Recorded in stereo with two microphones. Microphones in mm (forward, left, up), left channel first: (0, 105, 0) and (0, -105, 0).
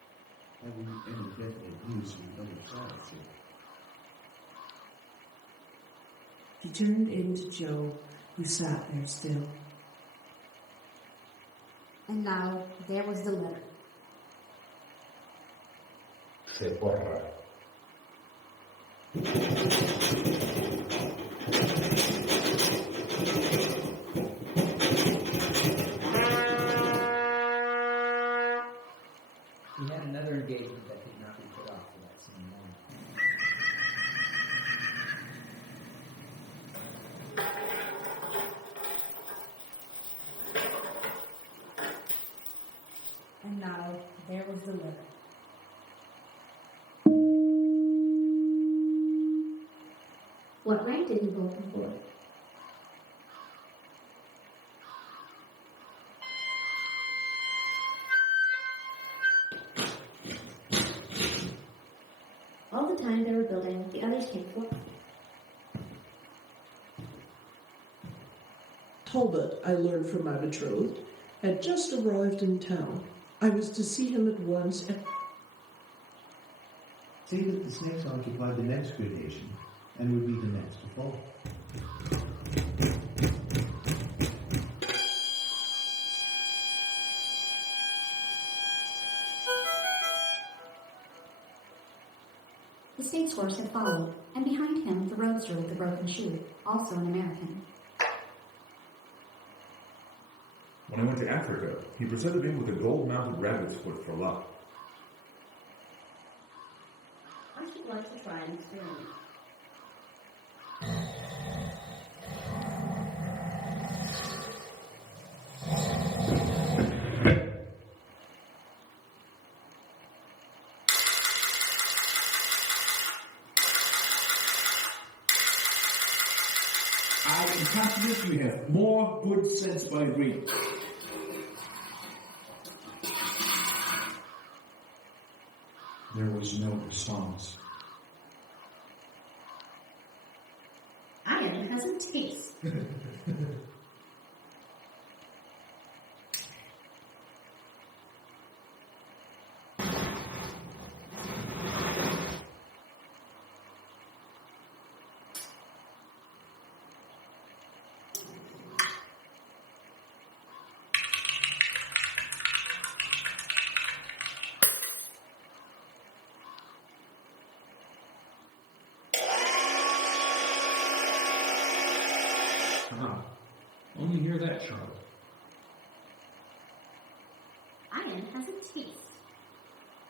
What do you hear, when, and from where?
0.6 s a man speaking: 20° left (ahead or behind), 1.7 m; by 3.3 s 15° right (ahead or behind), 2 m
6.6 s a woman speaking: 10° left (ahead or behind), 1.8 m
12.1 s a woman speaking: 15° left (ahead or behind), 1.1 m
16.5 s a man speaking: 5° left (ahead or behind), 1.4 m
19.1 s breathing: 30° right (ahead or behind), 2.0 m
26.0 s a trumpet: 55° right (ahead or behind), 1.3 m
29.8 s a man speaking: 45° right (ahead or behind), 3.5 m
32.9 s a bird: 55° left (ahead or behind), 1.0 m
36.7 s a rattle: 70° left (ahead or behind), 0.9 m
43.4 s a woman speaking: 10° left (ahead or behind), 2.5 m
47.1 s a guitar: 15° right (ahead or behind), 0.8 m
50.6 s a woman speaking: 20° left (ahead or behind), 1.8 m
56.2 s a flute: 5° left (ahead or behind), 1.0 m
59.5 s scissors: 25° right (ahead or behind), 2 m
62.7 s a woman speaking: 30° right (ahead or behind), 3 m
64.7 s footsteps: 75° right (ahead or behind), 0.5 m; by 69.4 s 25° right (ahead or behind), 3 m
69.1 s a woman speaking: centre (ahead or behind), 1.8 m
75.0 s a flute: 15° right (ahead or behind), 4 m
77.3 s a man speaking: 20° left (ahead or behind), 1.9 m
81.5 s a rattle: 55° right (ahead or behind), 0.6 m
84.8 s a violin: 70° left (ahead or behind), 0.8 m
89.5 s a ringtone: 5° right (ahead or behind), 0.5 m
93.0 s a woman speaking: 20° right (ahead or behind), 1.5 m
98.0 s a clap: 15° left (ahead or behind), 1.6 m
100.9 s a man speaking: 40° right (ahead or behind), 1.9 m
107.5 s a woman speaking: 35° right (ahead or behind), 3 m
110.8 s snoring: 10° left (ahead or behind), 2.5 m
116.3 s a drawer: 10° left (ahead or behind), 1.8 m
120.9 s a camera shutter: 55° right (ahead or behind), 2 m
127.2 s a man speaking: 45° left (ahead or behind), 2 m
130.3 s dishes clattering: 25° left (ahead or behind), 1.6 m
136.1 s a man speaking: 25° right (ahead or behind), 3.5 m
141.2 s a woman speaking: 40° left (ahead or behind), 2.5 m
142.6 s laughter: 40° right (ahead or behind), 1.8 m
146.3 s frying: 45° left (ahead or behind), 0.8 m
149.8 s tearing paper: 5° right (ahead or behind), 1.3 m
155.3 s a dropped coin: 20° right (ahead or behind), 2.5 m
158.1 s a pop: 60° left (ahead or behind), 1.1 m
160.9 s typing on a keyboard: 10° right (ahead or behind), 1.2 m
164.6 s breaking glass: 10° left (ahead or behind), 0.6 m
169.1 s a hair dryer: 35° right (ahead or behind), 1.2 m
172.9 s a man speaking: 25° right (ahead or behind), 1.7 m
177.9 s a woman speaking: 10° right (ahead or behind), 1.6 m